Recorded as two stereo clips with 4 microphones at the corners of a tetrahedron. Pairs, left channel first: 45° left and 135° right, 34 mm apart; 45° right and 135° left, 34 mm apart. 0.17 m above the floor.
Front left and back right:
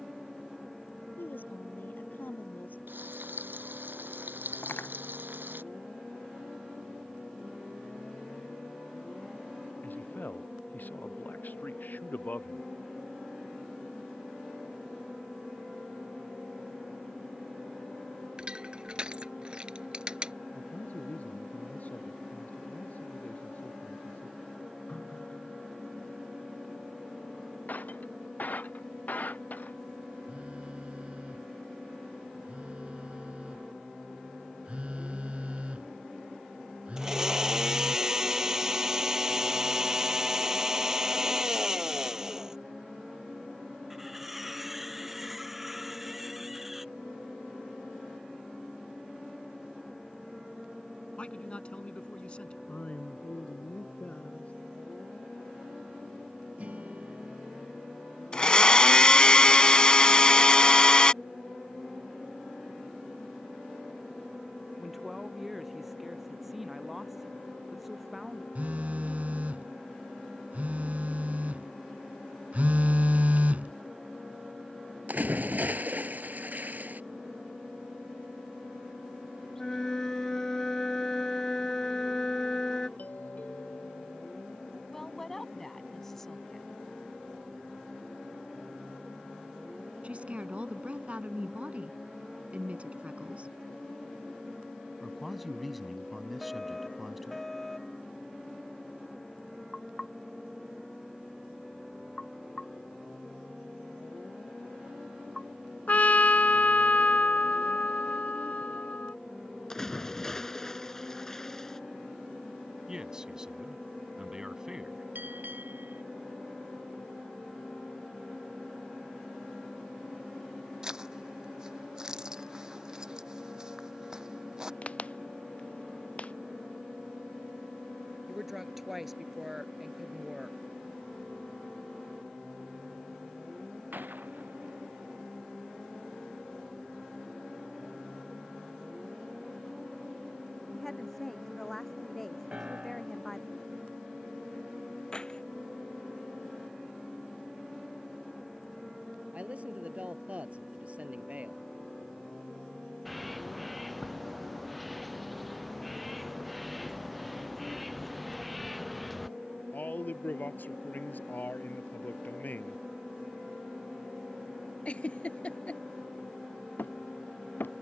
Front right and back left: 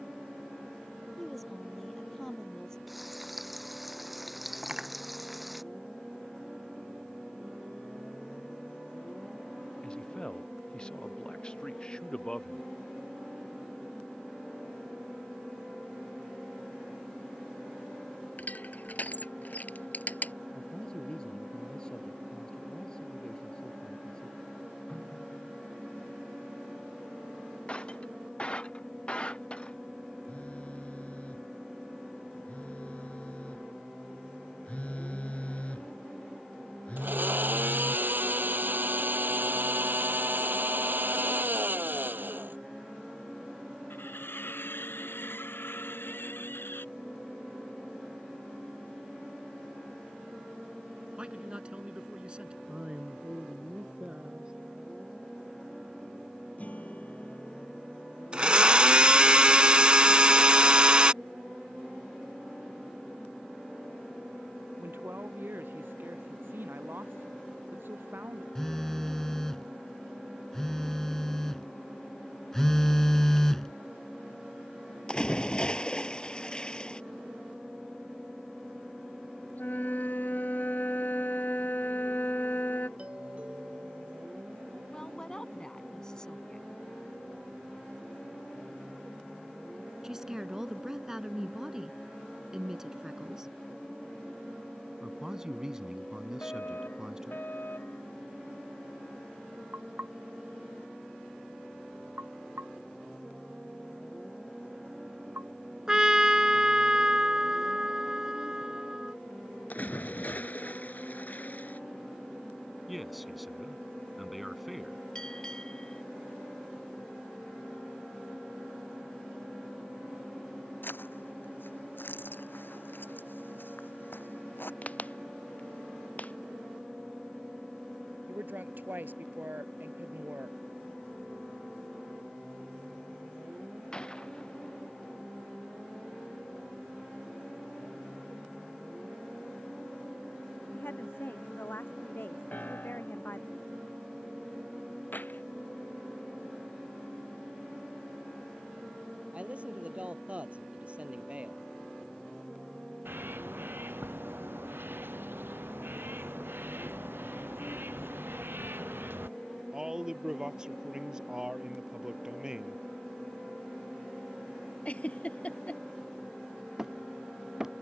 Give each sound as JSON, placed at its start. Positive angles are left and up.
{"t": 1.2, "sound": "a woman speaking", "azimuth_deg": 45}
{"t": 2.9, "sound": "frying", "azimuth_deg": -140}
{"t": 4.6, "sound": "cutlery clinking", "azimuth_deg": 55}
{"t": 9.8, "sound": "a man speaking", "azimuth_deg": 20}
{"t": 18.4, "sound": "crushing", "azimuth_deg": -75}
{"t": 20.5, "sound": "a man speaking", "azimuth_deg": 15}
{"t": 24.9, "sound": "a running tap", "azimuth_deg": 0}
{"t": 27.7, "sound": "breaking glass", "azimuth_deg": 10}
{"t": 30.3, "sound": "a phone buzzing", "azimuth_deg": -90}
{"t": 37.0, "sound": "a blender", "azimuth_deg": 155}
{"t": 43.9, "sound": "cutlery clinking", "azimuth_deg": -50}
{"t": 51.2, "sound": "a man speaking", "azimuth_deg": 85}
{"t": 52.7, "sound": "a man speaking", "azimuth_deg": 80}
{"t": 56.6, "sound": "a guitar", "azimuth_deg": -90}
{"t": 58.3, "sound": "a blender", "azimuth_deg": 95}
{"t": 64.8, "sound": "a man speaking", "azimuth_deg": 140}
{"t": 68.5, "sound": "a phone buzzing", "azimuth_deg": -120}
{"t": 75.1, "sound": "a splash", "azimuth_deg": -110}
{"t": 79.5, "sound": "a flute", "azimuth_deg": -25}
{"t": 83.0, "sound": "a doorbell", "azimuth_deg": 80}
{"t": 84.9, "sound": "a woman speaking", "azimuth_deg": -20}
{"t": 90.0, "sound": "a woman speaking", "azimuth_deg": -160}
{"t": 95.0, "sound": "a man speaking", "azimuth_deg": 145}
{"t": 96.4, "sound": "a fire alarm", "azimuth_deg": -35}
{"t": 99.7, "sound": "knocking", "azimuth_deg": 125}
{"t": 105.9, "sound": "a trumpet", "azimuth_deg": 70}
{"t": 109.7, "sound": "a splash", "azimuth_deg": -25}
{"t": 112.9, "sound": "a man speaking", "azimuth_deg": -140}
{"t": 115.2, "sound": "a bell", "azimuth_deg": -115}
{"t": 120.8, "sound": "a zipper", "azimuth_deg": -65}
{"t": 124.8, "sound": "a crack", "azimuth_deg": 0}
{"t": 128.3, "sound": "a woman speaking", "azimuth_deg": 145}
{"t": 133.9, "sound": "a gunshot", "azimuth_deg": -110}
{"t": 140.7, "sound": "a woman speaking", "azimuth_deg": -35}
{"t": 142.5, "sound": "a piano", "azimuth_deg": -80}
{"t": 145.1, "sound": "keys jangling", "azimuth_deg": -20}
{"t": 149.3, "sound": "a man speaking", "azimuth_deg": 180}
{"t": 153.1, "sound": "a bird", "azimuth_deg": 135}
{"t": 159.7, "sound": "a man speaking", "azimuth_deg": 65}
{"t": 164.8, "sound": "a giggle", "azimuth_deg": 0}
{"t": 166.8, "sound": "hammering", "azimuth_deg": 60}